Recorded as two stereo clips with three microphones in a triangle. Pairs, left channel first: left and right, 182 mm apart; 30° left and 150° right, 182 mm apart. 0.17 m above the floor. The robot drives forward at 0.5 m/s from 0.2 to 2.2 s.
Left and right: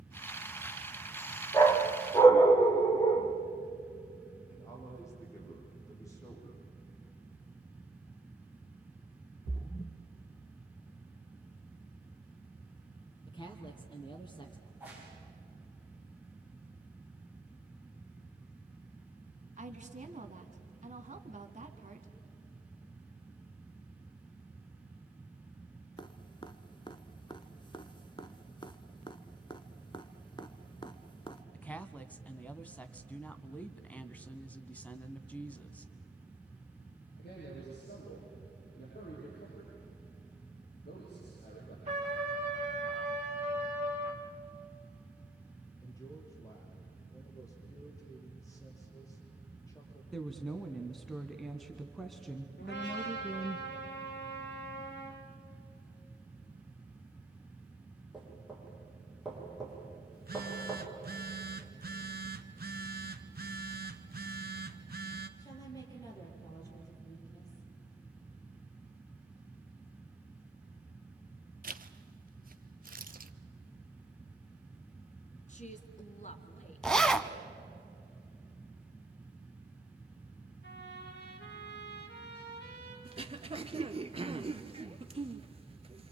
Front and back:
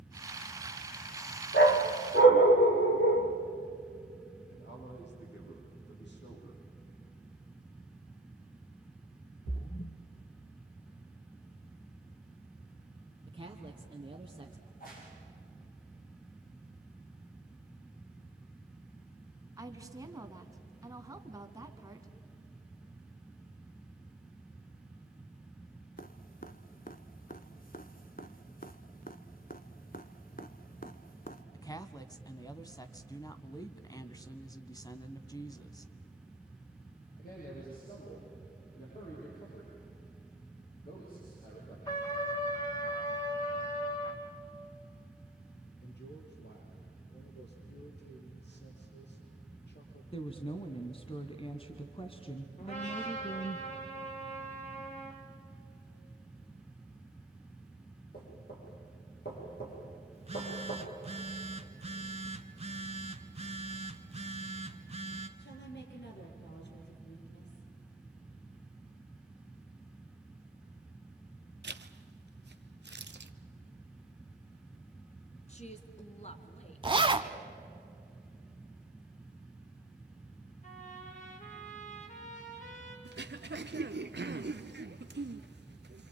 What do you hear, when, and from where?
1.5 s a dog barking: 15° left, 3 m; by 3.3 s 20° left, 2.5 m
4.5 s a man speaking: 15° left, 9.5 m
9.5 s a splash: 25° left, 1.1 m
13.3 s a woman speaking: 150° left, 2 m
14.7 s a crack: 10° right, 9.5 m
19.6 s a woman speaking: 90° right, 1.9 m
26.0 s dripping: 35° left, 0.9 m
31.5 s a woman speaking: 25° left, 1.0 m
37.2 s a man speaking: 65° left, 7 m
41.9 s a trumpet: 40° right, 4.5 m
45.8 s a man speaking: 20° left, 4 m
50.1 s a woman speaking: straight ahead, 1.3 m
52.6 s a trumpet: 80° left, 5 m
58.1 s knocking: straight ahead, 6 m
60.1 s a phone buzzing: 100° right, 1.5 m
65.4 s a woman speaking: 20° left, 5 m
71.6 s a zipper: 130° right, 0.8 m
75.5 s a woman speaking: 65° left, 1.9 m
76.8 s a zipper: 175° left, 1.0 m
80.6 s a trumpet: 75° left, 4.5 m
83.0 s throat clearing: 150° right, 1.2 m